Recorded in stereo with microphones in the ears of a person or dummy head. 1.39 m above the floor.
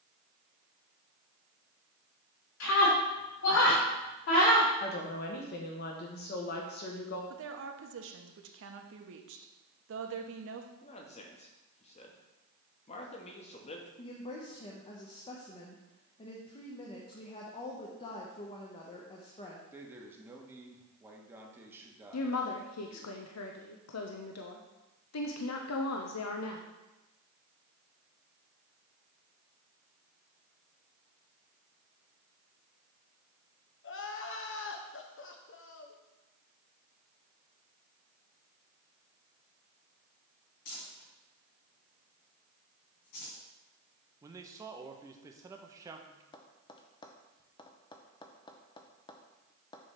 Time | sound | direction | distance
2.6 | a scream | 85° left | 3 m
4.8 | a woman speaking | 50° left (ahead or behind) | 1.0 m
7.3 | a woman speaking | 70° right (ahead or behind) | 1.0 m
10.8 | a man speaking | 35° left (ahead or behind) | 1.2 m
14.0 | a woman speaking | 25° left (ahead or behind) | 0.8 m
19.7 | a man speaking | 10° right (ahead or behind) | 1.3 m
22.1 | a woman speaking | 80° left | 0.7 m
33.8 | crying | 60° left (ahead or behind) | 0.8 m
40.6 | crumpling | 50° left (ahead or behind) | 2.5 m
44.2 | a man speaking | 20° right (ahead or behind) | 0.6 m
46.3 | tapping | 20° left (ahead or behind) | 0.6 m